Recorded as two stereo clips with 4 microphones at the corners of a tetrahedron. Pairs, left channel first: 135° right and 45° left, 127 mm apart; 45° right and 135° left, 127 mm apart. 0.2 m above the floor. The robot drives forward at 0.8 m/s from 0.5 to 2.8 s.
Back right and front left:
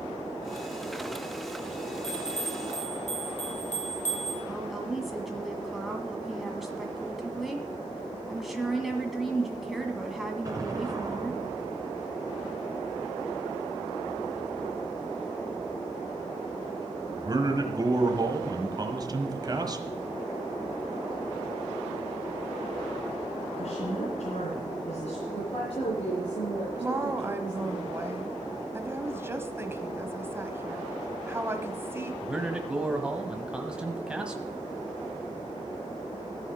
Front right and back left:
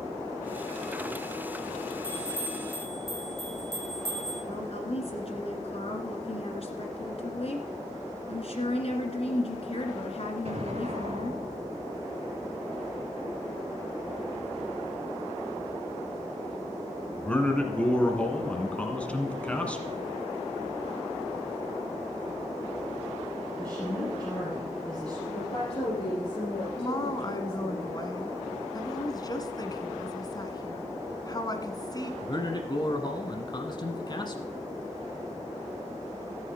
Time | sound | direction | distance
2.0 | a bell | 105° right | 4.5 m
4.5 | a woman speaking | 45° right | 1.7 m
10.4 | an explosion | 105° left | 2.5 m
17.2 | a man speaking | 25° left | 1.5 m
23.6 | a woman speaking | 130° right | 4 m
25.3 | a woman speaking | 95° right | 7.5 m
26.8 | a woman speaking | 15° right | 1.2 m
32.2 | a man speaking | 35° right | 1.1 m